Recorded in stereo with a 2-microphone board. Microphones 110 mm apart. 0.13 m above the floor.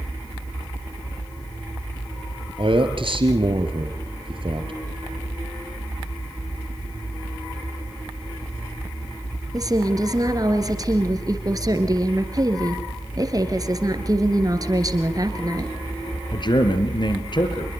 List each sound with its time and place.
2.6 s a man speaking: 55° right (ahead or behind), 3 m
9.5 s a woman speaking: 35° right (ahead or behind), 2.5 m
16.3 s a man speaking: 50° left (ahead or behind), 2.5 m